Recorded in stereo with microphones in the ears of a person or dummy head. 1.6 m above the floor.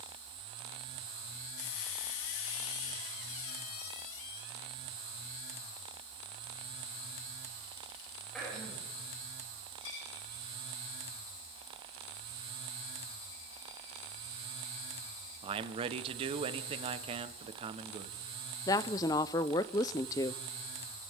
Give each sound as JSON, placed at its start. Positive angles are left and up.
{"t": 1.6, "sound": "a squeak", "side_deg": 75, "distance_m": 1.6}
{"t": 8.3, "sound": "throat clearing", "side_deg": 5, "distance_m": 7.5}
{"t": 9.8, "sound": "a dropped coin", "side_deg": 80, "distance_m": 7.5}
{"t": 15.4, "sound": "a man speaking", "side_deg": -30, "distance_m": 1.1}
{"t": 18.7, "sound": "a woman speaking", "side_deg": 20, "distance_m": 0.5}